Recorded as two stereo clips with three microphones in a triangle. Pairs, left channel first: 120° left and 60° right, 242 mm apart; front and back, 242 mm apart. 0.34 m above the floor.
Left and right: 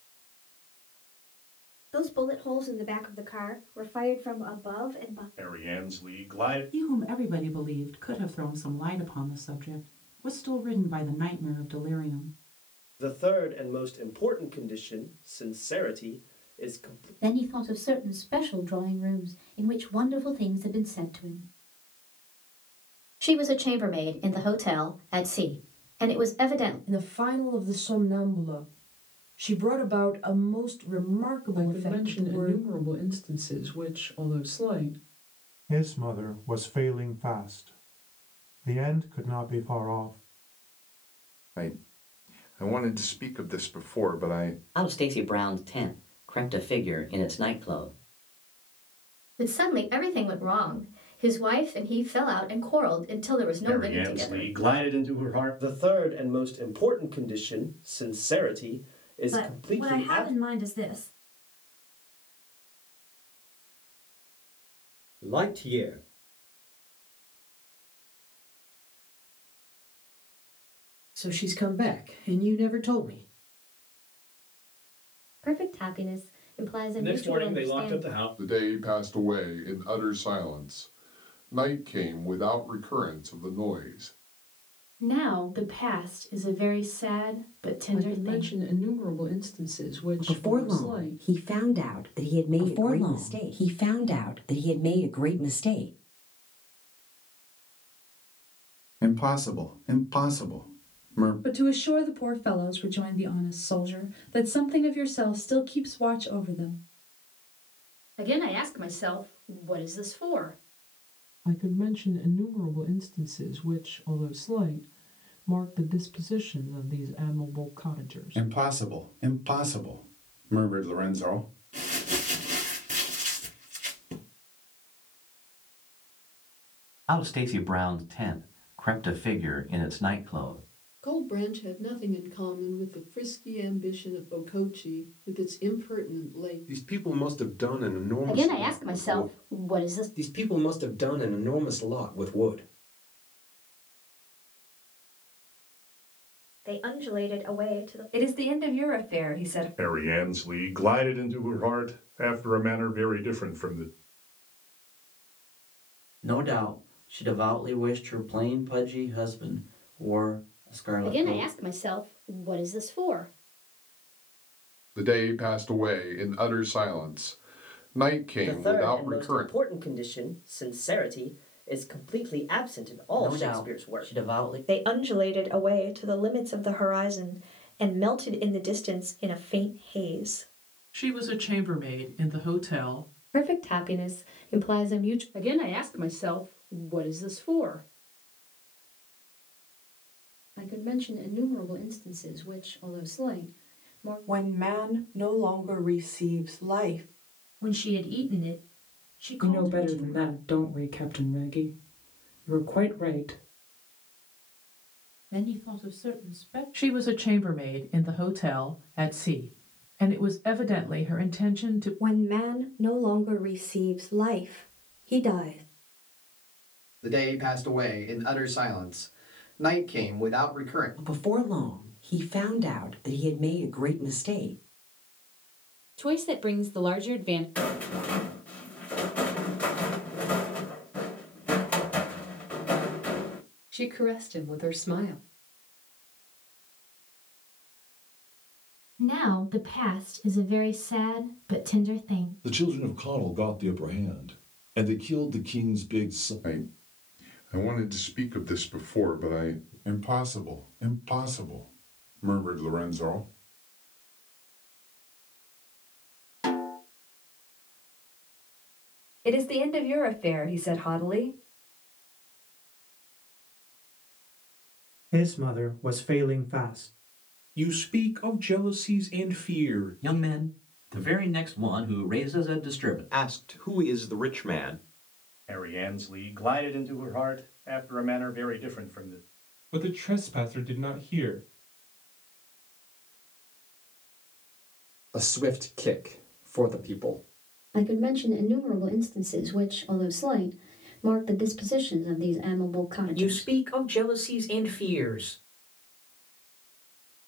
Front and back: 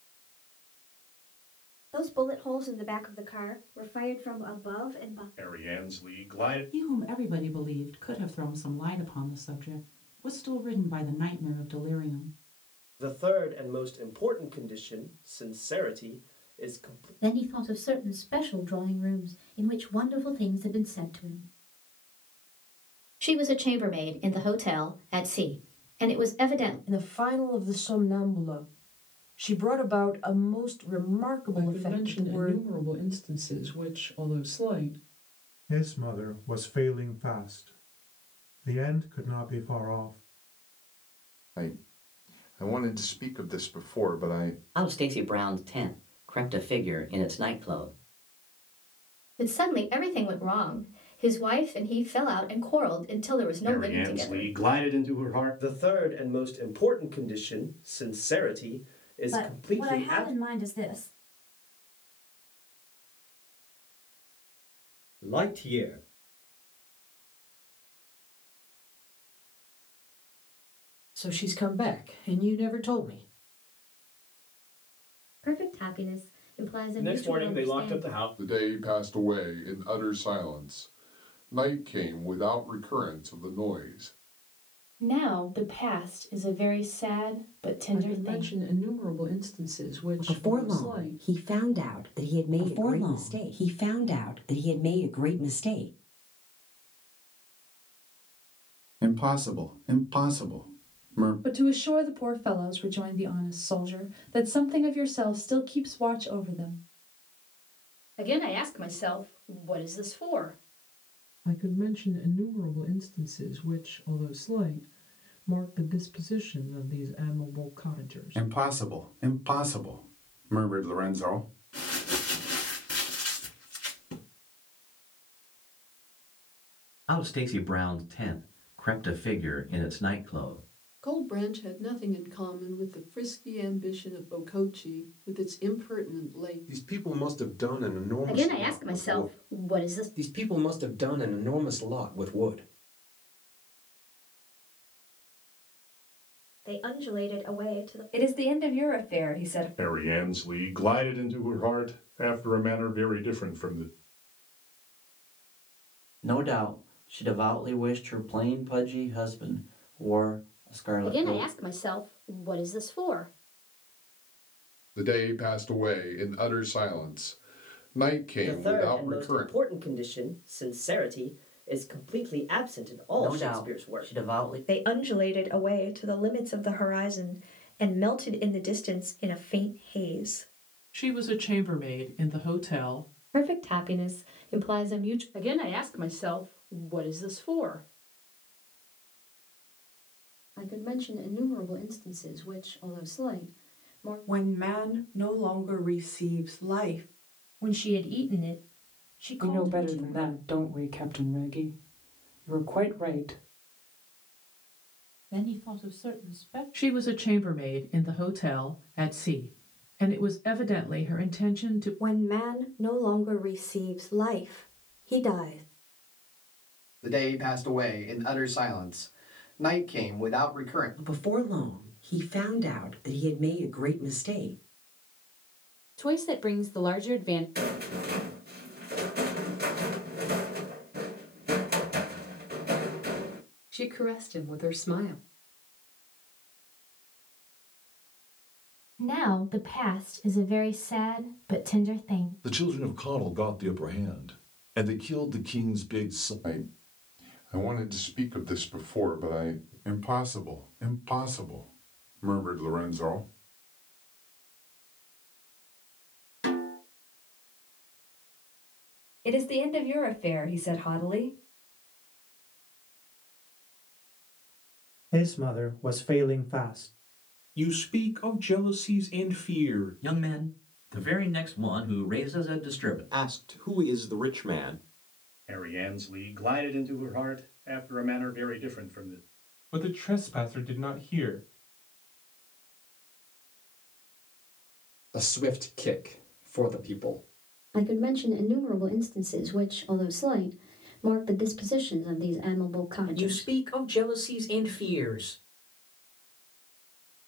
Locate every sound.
1.9 s a woman speaking: 115° left, 1.5 m; by 5.3 s 15° right, 1.9 m
5.4 s a man speaking: 10° right, 2 m
6.7 s a woman speaking: 60° right, 2.5 m
13.0 s a man speaking: 135° left, 0.9 m
17.2 s a woman speaking: 15° right, 2.0 m
23.2 s a woman speaking: 135° right, 1.3 m
26.9 s a woman speaking: 85° right, 1.6 m
31.6 s a woman speaking: 140° right, 1.6 m
35.7 s a man speaking: straight ahead, 2 m
41.6 s a man speaking: 50° left, 0.9 m
44.8 s a man speaking: 150° left, 1.1 m
49.4 s a woman speaking: 50° right, 1.8 m
53.7 s a man speaking: 50° right, 2 m
55.6 s a man speaking: straight ahead, 1.3 m
59.3 s a woman speaking: 55° right, 2.5 m
65.2 s a man speaking: 5° right, 1.1 m
71.2 s a man speaking: 55° right, 1.4 m
75.4 s a woman speaking: 30° left, 1.3 m
77.0 s a man speaking: 75° right, 1.2 m
78.4 s a man speaking: 120° right, 1.2 m
85.0 s a woman speaking: 60° right, 2 m
87.9 s a woman speaking: 140° left, 1.4 m
90.2 s a woman speaking: 125° right, 0.9 m
92.5 s a woman speaking: 55° left, 1.3 m
99.0 s a man speaking: 160° left, 0.9 m
101.4 s a woman speaking: 115° left, 1.6 m
108.2 s a woman speaking: 50° right, 1.6 m
111.5 s a woman speaking: straight ahead, 2.5 m
118.3 s a man speaking: 100° right, 1.3 m
121.7 s crumpling: straight ahead, 1.5 m
127.1 s a man speaking: straight ahead, 2.5 m
131.0 s a woman speaking: 90° left, 1.3 m
136.7 s a man speaking: 50° left, 0.9 m
138.3 s a woman speaking: 10° left, 1.9 m
140.2 s a man speaking: 145° left, 1.3 m
146.7 s a woman speaking: 5° left, 1.2 m
148.1 s a woman speaking: 50° right, 2.5 m
149.8 s a man speaking: 5° right, 1.1 m
156.2 s a man speaking: 60° right, 1.9 m
161.0 s a woman speaking: 55° right, 0.9 m
165.0 s a man speaking: 20° left, 1.1 m
168.4 s a man speaking: 165° left, 0.9 m
173.2 s a man speaking: 75° left, 1.5 m
174.7 s a woman speaking: 15° right, 1.0 m
180.9 s a woman speaking: 50° right, 2.5 m
183.3 s a woman speaking: 145° left, 1.0 m
185.3 s a woman speaking: 100° right, 1.0 m
190.6 s a woman speaking: 70° right, 1.6 m
194.3 s a woman speaking: 15° right, 1.9 m
197.6 s a woman speaking: 55° right, 2 m
199.4 s a woman speaking: 120° left, 1.2 m
205.3 s a woman speaking: 65° right, 2 m
206.7 s a woman speaking: 20° left, 1.8 m
212.0 s a woman speaking: 70° right, 1.2 m
217.0 s a man speaking: 45° right, 2 m
221.0 s a woman speaking: straight ahead, 1.7 m
226.0 s a woman speaking: 45° right, 0.9 m
227.6 s a rattle: 160° right, 1.0 m
233.7 s a woman speaking: 30° right, 2 m
239.0 s a woman speaking: 55° right, 2.5 m
242.4 s a man speaking: 95° right, 1.1 m
246.4 s a man speaking: 120° left, 1.3 m
249.8 s a man speaking: 100° right, 1.4 m
256.4 s a snare drum: 10° left, 2 m
259.2 s a woman speaking: 40° left, 1.7 m
265.1 s a man speaking: 70° right, 1.7 m
267.6 s a man speaking: 40° right, 1.1 m
270.0 s a man speaking: 15° right, 2 m
273.1 s a man speaking: 165° right, 0.8 m
275.5 s a man speaking: 160° right, 1.5 m
279.7 s a man speaking: 85° right, 1.9 m
285.1 s a man speaking: 15° left, 1.6 m
287.7 s a woman speaking: 115° right, 1.5 m
293.1 s a man speaking: 45° left, 1.6 m